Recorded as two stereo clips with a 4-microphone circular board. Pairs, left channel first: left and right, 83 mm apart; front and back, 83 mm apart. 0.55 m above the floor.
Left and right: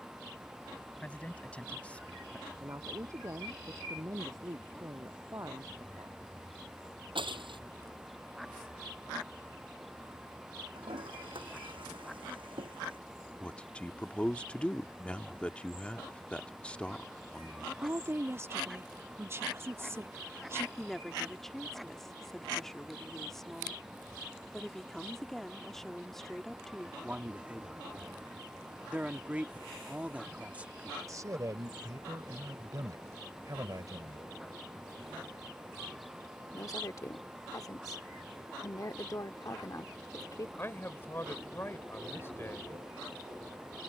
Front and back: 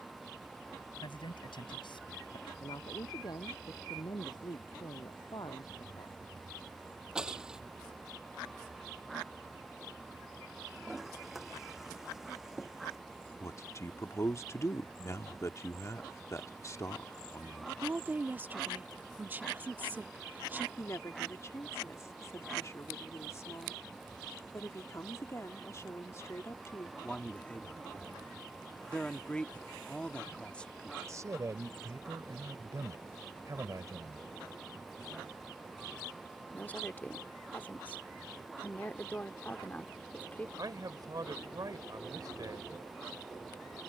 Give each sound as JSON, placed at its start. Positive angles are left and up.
{"t": 1.0, "sound": "a man speaking", "azimuth_deg": 15}
{"t": 2.6, "sound": "a woman speaking", "azimuth_deg": -35}
{"t": 7.2, "sound": "breaking glass", "azimuth_deg": -100}
{"t": 10.8, "sound": "a toilet flushing", "azimuth_deg": -95}
{"t": 13.4, "sound": "a man speaking", "azimuth_deg": 25}
{"t": 17.8, "sound": "a woman speaking", "azimuth_deg": -125}
{"t": 20.8, "sound": "a woman speaking", "azimuth_deg": 10}
{"t": 27.0, "sound": "a man speaking", "azimuth_deg": -55}
{"t": 31.1, "sound": "a man speaking", "azimuth_deg": -135}
{"t": 36.5, "sound": "a woman speaking", "azimuth_deg": 65}
{"t": 40.6, "sound": "a man speaking", "azimuth_deg": 150}